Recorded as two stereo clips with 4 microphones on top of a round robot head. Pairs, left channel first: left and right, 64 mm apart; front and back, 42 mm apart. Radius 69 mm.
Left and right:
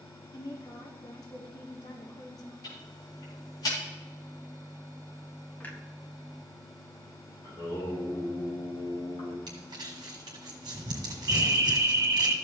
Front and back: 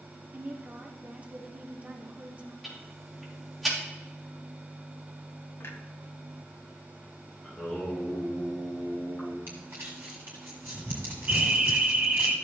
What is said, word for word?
Any thought plans for the T V time according to Hello.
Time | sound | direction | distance
0.3 | a woman speaking | 120° left | 1.5 m
2.6 | ticking | 90° left | 4 m
5.6 | a clunk | 25° left | 1.6 m
7.4 | singing | 70° left | 4 m
9.5 | crumpling | 120° right | 2.0 m
11.3 | an alarm | 120° right | 1.9 m